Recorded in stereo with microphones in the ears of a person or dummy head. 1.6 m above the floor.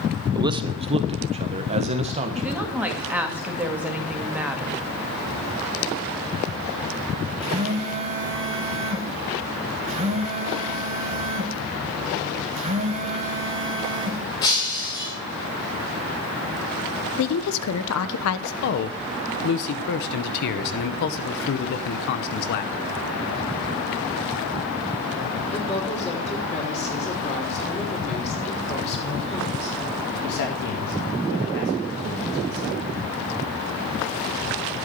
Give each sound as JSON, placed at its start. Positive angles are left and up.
{"t": 0.3, "sound": "a man speaking", "side_deg": -20, "distance_m": 0.6}
{"t": 2.4, "sound": "a woman speaking", "side_deg": -10, "distance_m": 2.0}
{"t": 7.4, "sound": "a phone buzzing", "side_deg": -30, "distance_m": 1.9}
{"t": 14.4, "sound": "breaking glass", "side_deg": 15, "distance_m": 1.7}
{"t": 17.2, "sound": "a woman speaking", "side_deg": 80, "distance_m": 1.1}
{"t": 18.6, "sound": "a man speaking", "side_deg": 45, "distance_m": 0.9}
{"t": 25.5, "sound": "a woman speaking", "side_deg": 40, "distance_m": 5.5}
{"t": 30.2, "sound": "a man speaking", "side_deg": 55, "distance_m": 2.5}